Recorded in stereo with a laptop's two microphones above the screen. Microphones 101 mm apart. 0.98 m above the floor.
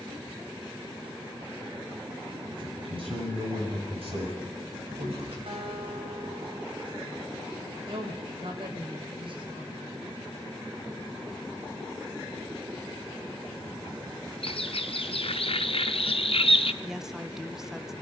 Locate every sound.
2.5 s a man speaking: 60° right (ahead or behind), 8.5 m; by 5.4 s 75° right (ahead or behind), 7.5 m
5.5 s a guitar: 65° right (ahead or behind), 5.5 m
7.9 s a woman speaking: 55° right (ahead or behind), 4 m
14.4 s a bird: 65° left (ahead or behind), 1.1 m
16.8 s a woman speaking: 5° right (ahead or behind), 1.0 m